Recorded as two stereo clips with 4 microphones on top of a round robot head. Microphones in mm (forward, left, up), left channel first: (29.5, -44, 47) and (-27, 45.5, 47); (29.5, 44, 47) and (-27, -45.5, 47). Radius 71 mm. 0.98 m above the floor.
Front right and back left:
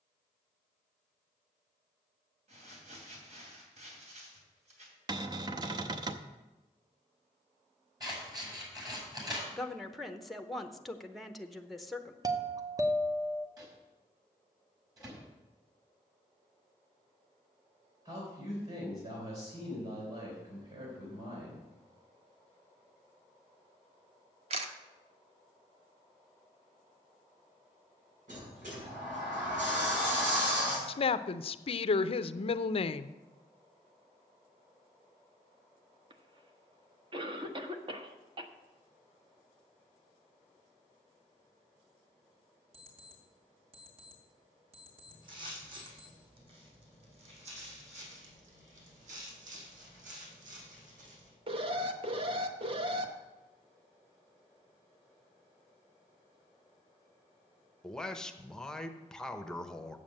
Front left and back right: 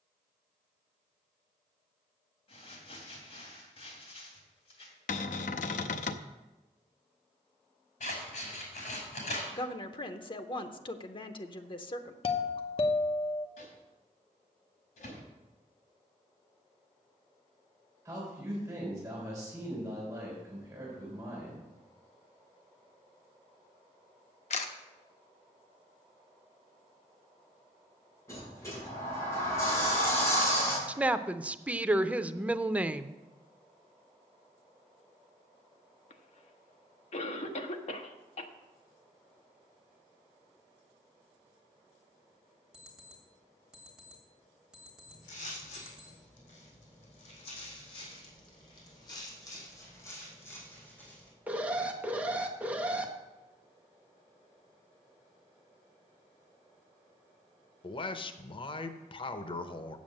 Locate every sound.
2.5 s crumpling: 95° left, 3 m
5.1 s a cupboard door: 65° left, 0.6 m
8.0 s scissors: 65° left, 6 m
9.5 s a woman speaking: 30° left, 0.8 m
12.2 s a doorbell: 70° left, 1.0 m
13.6 s a microwave: 60° left, 5.5 m
18.1 s a man speaking: 160° left, 3.5 m
24.5 s a camera shutter: 85° left, 0.8 m
28.3 s a sliding door: 120° left, 6 m
30.9 s a woman speaking: 45° right, 0.5 m
36.1 s a cough: 75° left, 1.2 m
42.7 s an alarm clock: 155° left, 2.5 m
45.1 s footsteps: 70° left, 4 m; by 51.4 s 135° left, 3.5 m
51.5 s an alarm: 160° left, 1.0 m
57.8 s a man speaking: 25° left, 0.8 m